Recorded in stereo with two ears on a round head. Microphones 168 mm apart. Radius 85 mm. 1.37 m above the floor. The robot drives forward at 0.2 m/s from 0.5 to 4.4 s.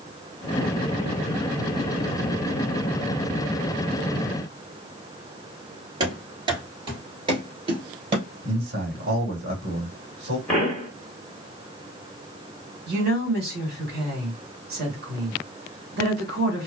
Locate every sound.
6.0 s running footsteps: 25° right (ahead or behind), 1.7 m; by 8.3 s 30° right (ahead or behind), 1.5 m
8.4 s a man speaking: 65° right (ahead or behind), 1.6 m
10.5 s a pop: 5° left (ahead or behind), 1.7 m
12.9 s a woman speaking: 60° right (ahead or behind), 1.6 m